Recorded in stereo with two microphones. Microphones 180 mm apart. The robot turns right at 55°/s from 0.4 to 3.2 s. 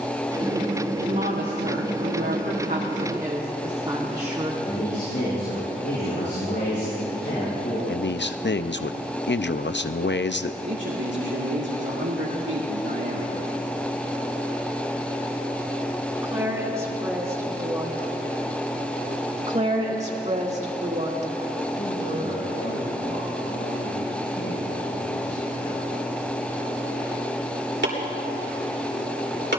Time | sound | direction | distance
1.1 | a woman speaking | 140° right | 1.3 m
4.7 | a man speaking | 65° left (ahead or behind) | 6 m
7.9 | a man speaking | 70° left (ahead or behind) | 0.5 m
10.7 | a man speaking | 80° right | 1.9 m
16.2 | a woman speaking | 15° right (ahead or behind) | 2.5 m
19.5 | a woman speaking | 35° right (ahead or behind) | 2 m
21.8 | a man speaking | 70° left (ahead or behind) | 6 m
27.8 | chopping | 65° right (ahead or behind) | 3 m